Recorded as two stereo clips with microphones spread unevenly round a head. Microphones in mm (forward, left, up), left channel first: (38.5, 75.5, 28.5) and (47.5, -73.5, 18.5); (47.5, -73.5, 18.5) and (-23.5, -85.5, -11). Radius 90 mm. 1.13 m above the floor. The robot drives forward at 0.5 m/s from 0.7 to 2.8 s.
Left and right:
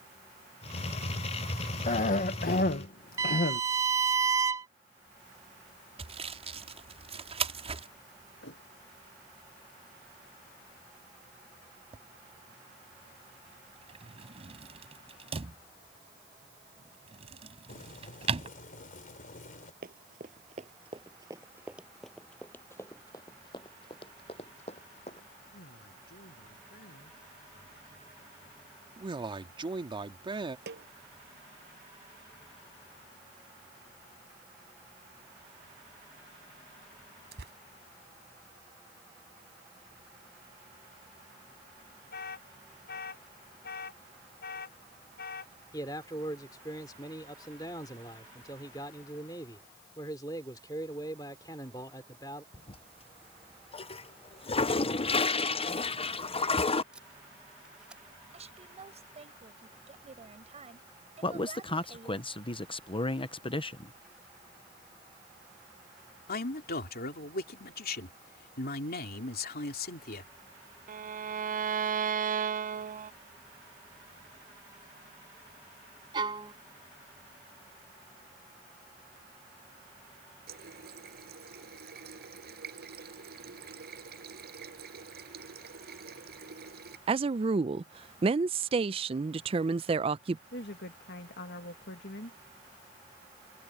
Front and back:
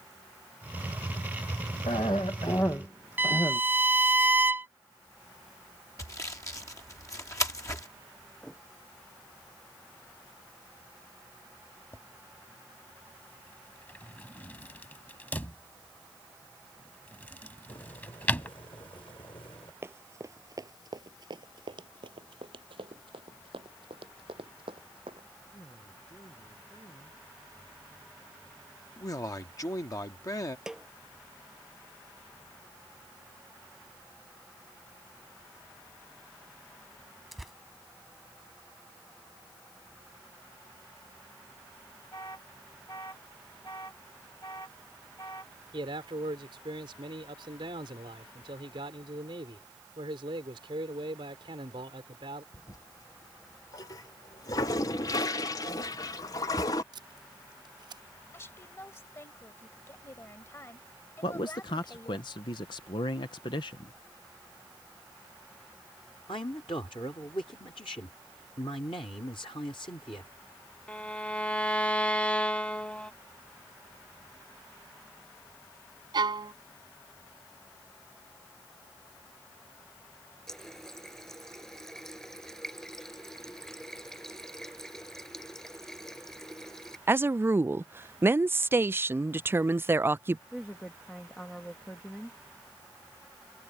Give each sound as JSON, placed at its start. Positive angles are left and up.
{"t": 1.9, "sound": "a cough", "azimuth_deg": 60}
{"t": 3.2, "sound": "a violin", "azimuth_deg": -150}
{"t": 6.0, "sound": "sawing", "azimuth_deg": -40}
{"t": 8.4, "sound": "a thud", "azimuth_deg": 95}
{"t": 11.9, "sound": "a drawer", "azimuth_deg": -40}
{"t": 17.7, "sound": "boiling", "azimuth_deg": 60}
{"t": 19.8, "sound": "running footsteps", "azimuth_deg": -105}
{"t": 25.5, "sound": "a man speaking", "azimuth_deg": 75}
{"t": 29.0, "sound": "a man speaking", "azimuth_deg": -30}
{"t": 30.7, "sound": "a snare drum", "azimuth_deg": -80}
{"t": 37.3, "sound": "tearing paper", "azimuth_deg": -80}
{"t": 42.1, "sound": "an alarm", "azimuth_deg": 80}
{"t": 45.7, "sound": "a man speaking", "azimuth_deg": 165}
{"t": 52.5, "sound": "a toilet flushing", "azimuth_deg": 65}
{"t": 56.9, "sound": "tape being pulled", "azimuth_deg": -170}
{"t": 58.3, "sound": "a woman speaking", "azimuth_deg": -40}
{"t": 61.2, "sound": "a man speaking", "azimuth_deg": 45}
{"t": 66.3, "sound": "a man speaking", "azimuth_deg": 75}
{"t": 70.9, "sound": "a violin", "azimuth_deg": -75}
{"t": 76.1, "sound": "a violin", "azimuth_deg": -150}
{"t": 80.5, "sound": "a running tap", "azimuth_deg": -70}
{"t": 87.1, "sound": "a woman speaking", "azimuth_deg": -135}
{"t": 90.5, "sound": "a woman speaking", "azimuth_deg": 100}